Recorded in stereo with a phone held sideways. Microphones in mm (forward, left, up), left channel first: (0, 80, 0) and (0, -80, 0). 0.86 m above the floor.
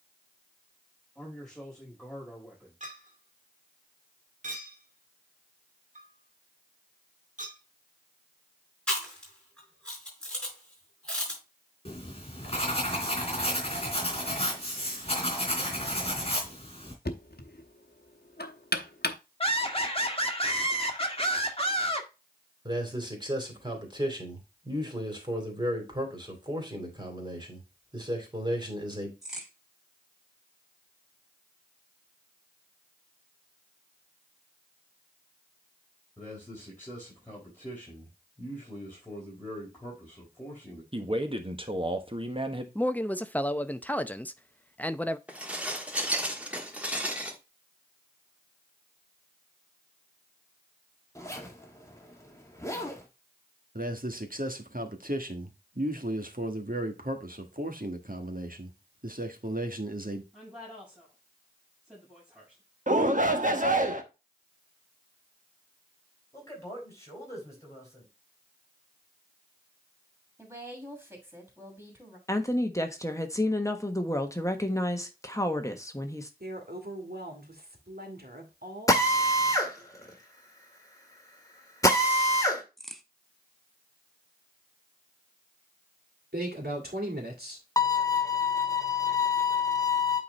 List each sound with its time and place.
1.1 s a man speaking: centre (ahead or behind), 4.5 m
2.8 s a clink: 55° right (ahead or behind), 1.9 m
8.9 s chewing: 5° left (ahead or behind), 5.5 m
11.8 s writing: 35° left (ahead or behind), 3 m
17.1 s knocking: 85° left, 0.9 m
19.4 s laughter: 35° left (ahead or behind), 1.6 m
22.6 s a man speaking: 30° right (ahead or behind), 2.5 m
29.2 s a crack: 5° right (ahead or behind), 5.5 m
36.2 s a man speaking: 10° left (ahead or behind), 4 m
40.9 s a man speaking: 35° right (ahead or behind), 1.1 m
42.8 s a man speaking: 10° left (ahead or behind), 0.6 m
45.3 s dishes clattering: 10° right (ahead or behind), 1.4 m
51.1 s a zipper: 20° left (ahead or behind), 1.6 m
53.8 s a man speaking: 65° right (ahead or behind), 1.3 m
60.3 s a woman speaking: 5° right (ahead or behind), 5.5 m
62.9 s a shout: 55° right (ahead or behind), 1.0 m
66.3 s a man speaking: 20° left (ahead or behind), 5.5 m
70.4 s a woman speaking: 15° right (ahead or behind), 2.5 m
72.3 s a woman speaking: 20° left (ahead or behind), 1.2 m
76.4 s a woman speaking: 80° right, 2 m
78.9 s a drill: 20° left (ahead or behind), 2 m
82.8 s a crack: centre (ahead or behind), 0.7 m
86.3 s a man speaking: 75° right (ahead or behind), 2.5 m
87.8 s a violin: 20° left (ahead or behind), 0.9 m